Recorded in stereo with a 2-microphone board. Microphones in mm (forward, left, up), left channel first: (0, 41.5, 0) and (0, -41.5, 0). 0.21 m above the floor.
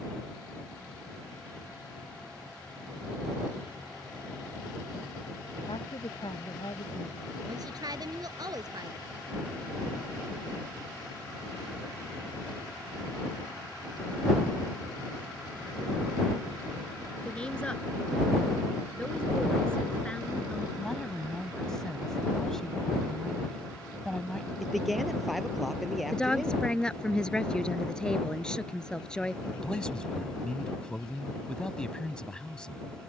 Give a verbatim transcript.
After the combat, how to do them? Once you try them, you'll always buy them. The game's up. Those boys found the Not every man could sense how she wanted to move, that I might. It began at five o'clock in the, the afternoon. The dog sprang up from his refuge under the table and shook himself joyfully. The place was very neat, clothing, without the appearance of a house in it.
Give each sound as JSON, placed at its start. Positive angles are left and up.
{"t": 5.7, "sound": "a woman speaking", "side_deg": 80}
{"t": 7.5, "sound": "a woman speaking", "side_deg": -60}
{"t": 17.2, "sound": "a woman speaking", "side_deg": 15}
{"t": 20.8, "sound": "a woman speaking", "side_deg": 5}
{"t": 24.6, "sound": "a man speaking", "side_deg": 0}
{"t": 26.1, "sound": "a woman speaking", "side_deg": 10}
{"t": 29.6, "sound": "a man speaking", "side_deg": 10}